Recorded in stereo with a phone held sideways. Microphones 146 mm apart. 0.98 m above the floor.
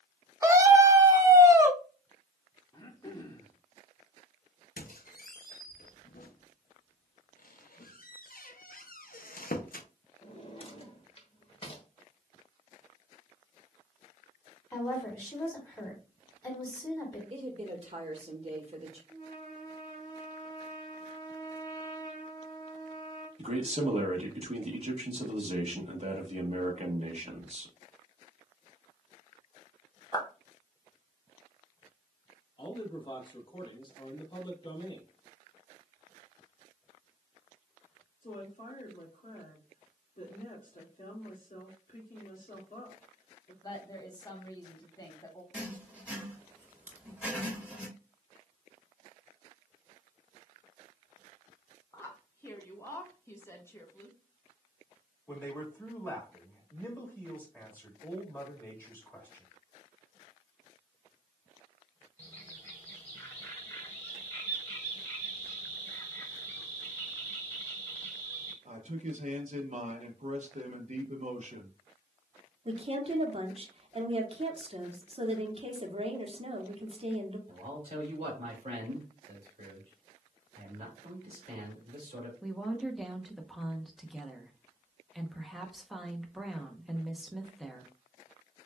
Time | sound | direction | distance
0.4 | a scream | 20° right (ahead or behind) | 0.8 m
2.7 | throat clearing | 25° left (ahead or behind) | 0.8 m
4.8 | a squeak | 75° left (ahead or behind) | 0.5 m
10.2 | a drawer | 40° left (ahead or behind) | 0.9 m
14.7 | a woman speaking | 20° left (ahead or behind) | 3 m
17.3 | a woman speaking | 45° right (ahead or behind) | 1.4 m
19.1 | a trumpet | 55° right (ahead or behind) | 1.1 m
23.4 | a man speaking | 50° right (ahead or behind) | 1.1 m
30.1 | a clap | 25° left (ahead or behind) | 0.8 m
32.6 | a man speaking | 35° left (ahead or behind) | 1.0 m
38.2 | a woman speaking | 60° left (ahead or behind) | 2 m
43.6 | a woman speaking | 25° left (ahead or behind) | 1.2 m
45.5 | writing | 10° right (ahead or behind) | 1.5 m
46.9 | a crack | 55° right (ahead or behind) | 0.6 m
51.9 | a woman speaking | 20° left (ahead or behind) | 1.0 m
55.3 | a man speaking | 15° left (ahead or behind) | 1.7 m
62.2 | a bird | 15° left (ahead or behind) | 1.2 m
68.7 | a man speaking | 55° right (ahead or behind) | 0.7 m
72.7 | a woman speaking | 40° right (ahead or behind) | 0.9 m
77.5 | a man speaking | 45° right (ahead or behind) | 2 m
82.4 | a woman speaking | centre (ahead or behind) | 0.7 m